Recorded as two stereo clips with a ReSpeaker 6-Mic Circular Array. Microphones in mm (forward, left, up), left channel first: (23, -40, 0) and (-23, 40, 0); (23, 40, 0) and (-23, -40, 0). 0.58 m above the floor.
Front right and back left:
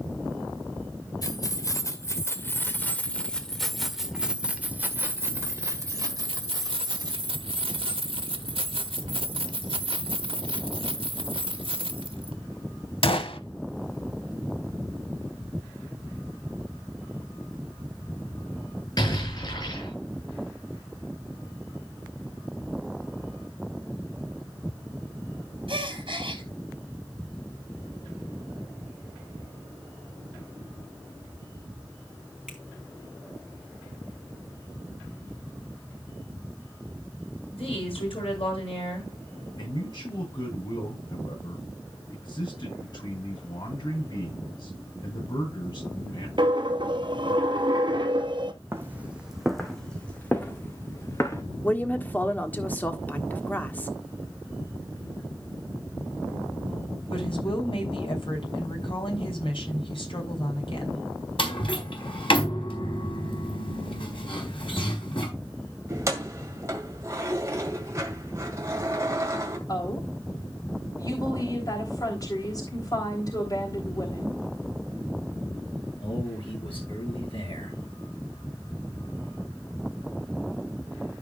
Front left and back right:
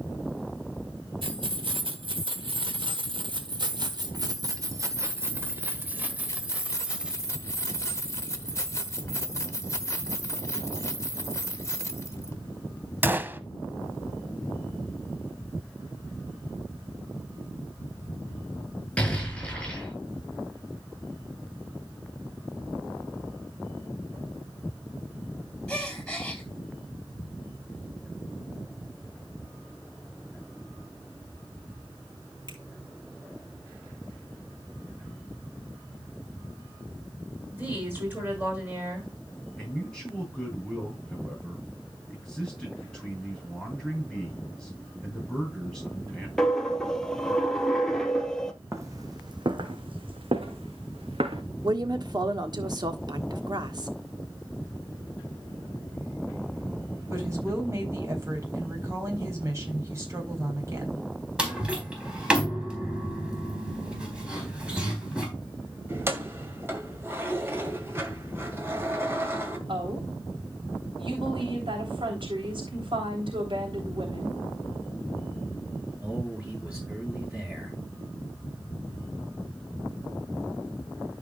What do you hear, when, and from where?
1.2 s keys jangling: 105° right, 1.9 m; by 7.3 s 160° left, 2.5 m
6.3 s keys jangling: 115° left, 1.1 m
13.0 s a gunshot: 50° right, 0.9 m
19.0 s an explosion: 20° right, 7 m
25.7 s a gasp: 140° left, 3 m
32.5 s a finger snap: 155° right, 4 m
37.5 s a woman speaking: 50° right, 8 m
39.6 s a man speaking: 30° right, 9 m
46.4 s a dropped coin: 145° left, 1.3 m
48.7 s footsteps: straight behind, 1.7 m; by 51.4 s 120° right, 3.5 m
51.6 s a woman speaking: 125° right, 1.4 m
57.1 s a woman speaking: 65° right, 4 m
61.4 s a door slam: 40° right, 3.5 m
65.9 s keys jangling: 175° left, 2 m
69.7 s a woman speaking: 105° right, 3.5 m
76.0 s a man speaking: 45° right, 8.5 m